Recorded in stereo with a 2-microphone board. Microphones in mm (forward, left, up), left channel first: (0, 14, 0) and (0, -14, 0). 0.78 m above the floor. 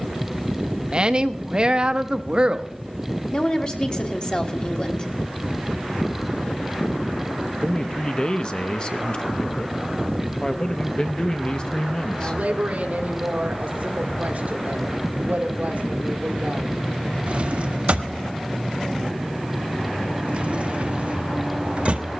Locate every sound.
0.9 s a woman speaking: 35° right (ahead or behind), 0.7 m
3.3 s a woman speaking: 35° left (ahead or behind), 1.4 m
7.6 s a man speaking: 35° left (ahead or behind), 0.7 m
12.2 s a woman speaking: 70° right (ahead or behind), 1.8 m
17.3 s a drawer: 50° right (ahead or behind), 0.7 m